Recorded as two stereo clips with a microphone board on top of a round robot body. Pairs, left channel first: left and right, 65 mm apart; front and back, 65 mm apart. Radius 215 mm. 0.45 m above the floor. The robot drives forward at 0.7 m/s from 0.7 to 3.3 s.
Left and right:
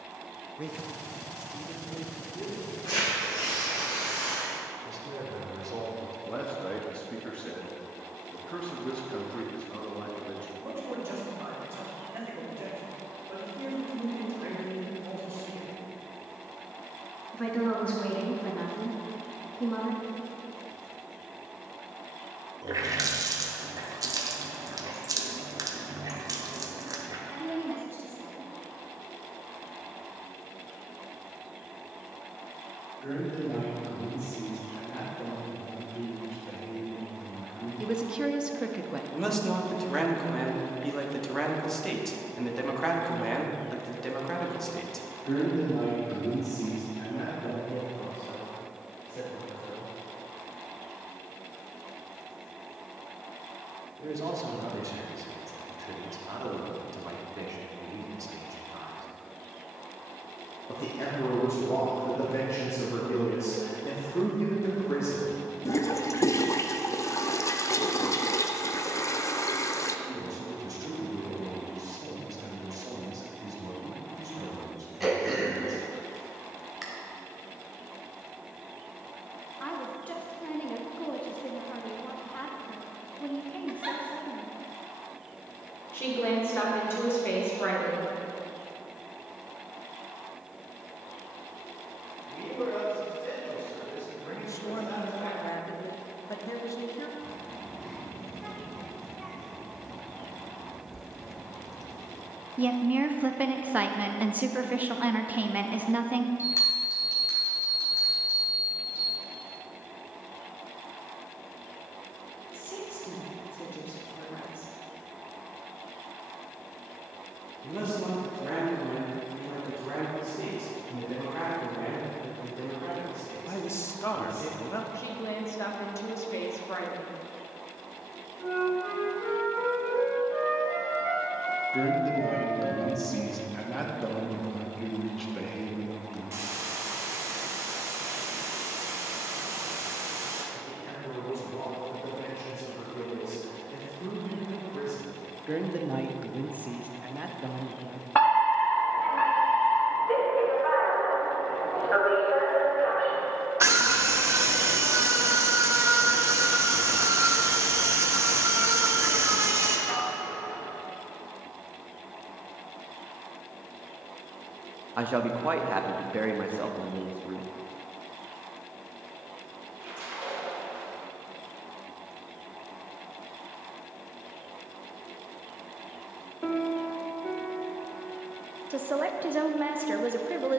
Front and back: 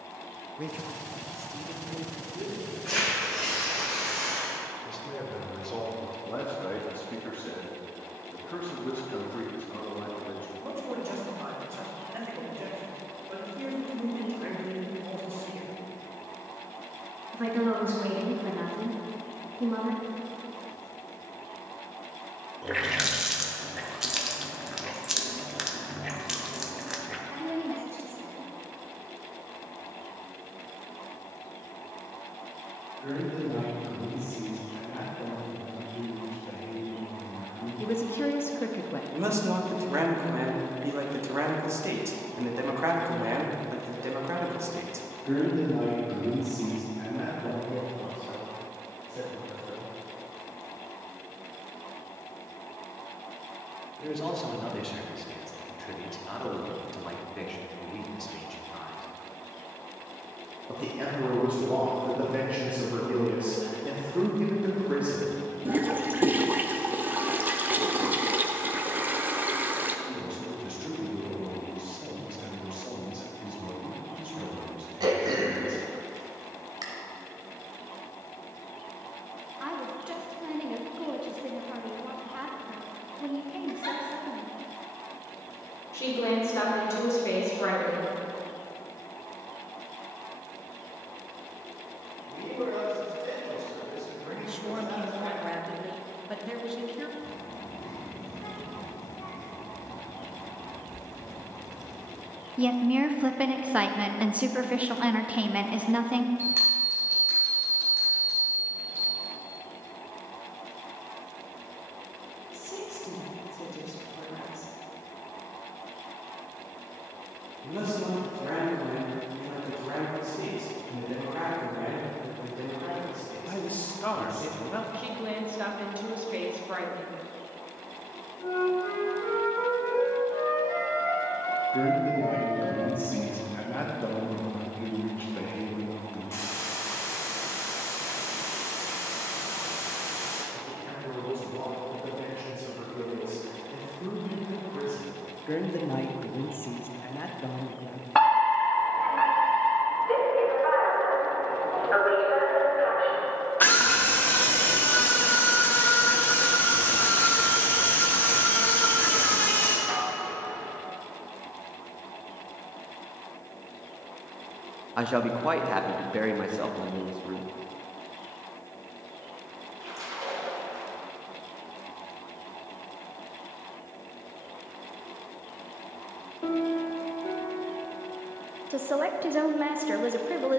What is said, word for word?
with Stephen. Just had a result last night. The speaker said, "The curse of this country is not a lack of education." What's more to justify than such an ethical objection, but to hear the comedian's irony and awful stupidity? Like a robot waiting for nothing, he muttered. How many messages then? During the night, police seized Jack Barton on accused of behaving unremarkably. It was a curious crooked way. We must not the tyrannical man be like the tyrannical state, and the democratical man like the democratical state. During the night, police seized Jack Barton. Your thoughts, sir, said Professor Oak. There is also another circumstance that contributes not a little to my conviction of the weakness of ancient times. But the emperor was wroth at the vengeance of Virgilius, and threw him into prison. He also distributed among his sons and their sons his money, his revenues, and his lands. I was just planning a gorgeous dinner party I want to have for her, when you came so suddenly. She glanced up into his face brightly. We were of substantial service in bringing... The storm moved on rapidly, but there was a cure... Yet mere flippant excitement and superficial entertainment is nothing... Sixty, said Joseph Horrocks. We must not the tyrannical man be like the tyrannical state, and the democratical man like the democratical state. I was starved and well... She glanced up into his face brightly. During the night, police seized Amat Darwin on alleged behavior of the... But the emperor was wroth at the vengeance of Virgilius, and threw him into prison. During the night, police seized Amat Darwin on... I shall be quite happy to bury myself in Lily's room. To select his own master was a privilege.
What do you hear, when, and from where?
0.6 s a man speaking: 135° right, 0.8 m; by 2.7 s 170° right, 1.8 m
2.9 s tearing paper: 80° left, 3 m; by 4.6 s 85° left, 3 m
4.8 s a man speaking: 80° right, 1.7 m
6.3 s a man speaking: 30° left, 1.3 m
10.6 s a man speaking: 135° right, 2.5 m
17.3 s a woman speaking: 150° left, 1.4 m
22.6 s a running tap: 95° right, 1.0 m
27.3 s a woman speaking: 135° right, 1.7 m
33.0 s a man speaking: 45° left, 3 m
37.8 s a woman speaking: 20° right, 1.0 m
39.1 s a man speaking: 170° left, 1.4 m
45.2 s a man speaking: 90° left, 2 m
47.6 s a man speaking: 140° left, 2.5 m
54.0 s a man speaking: 85° right, 1.7 m
60.7 s a man speaking: 115° left, 1.5 m
65.7 s a toilet flushing: 120° left, 0.5 m
70.1 s a man speaking: 110° right, 2.5 m
75.0 s throat clearing: 175° right, 0.9 m
79.6 s a woman speaking: 125° left, 1.0 m
83.7 s a giggle: 15° right, 1.3 m
85.9 s a woman speaking: 40° left, 2.5 m
92.3 s a man speaking: 150° left, 2.5 m
94.4 s a man speaking: 105° left, 1.0 m
97.2 s a child speaking: straight ahead, 1.6 m
102.6 s a woman speaking: 130° right, 0.8 m
106.4 s a bell: 130° left, 2.5 m
112.5 s a woman speaking: 40° left, 1.5 m
117.6 s a man speaking: 150° left, 2.5 m
123.5 s a man speaking: 55° left, 1.1 m
124.9 s a woman speaking: 120° left, 1.3 m
128.4 s a flute: 25° left, 2 m
131.7 s a man speaking: 5° left, 1.6 m
136.3 s a hiss: 45° right, 0.7 m
140.5 s a man speaking: 130° left, 2.5 m
145.5 s a man speaking: 35° right, 0.9 m
148.2 s a fire alarm: 65° left, 2.5 m
153.6 s a scream: 55° right, 1.3 m
159.9 s dishes clattering: 125° left, 0.7 m
165.0 s a man speaking: 120° right, 0.8 m
169.8 s a splash: 155° right, 2 m
176.4 s a piano: 15° left, 0.8 m
178.7 s a woman speaking: 135° right, 0.9 m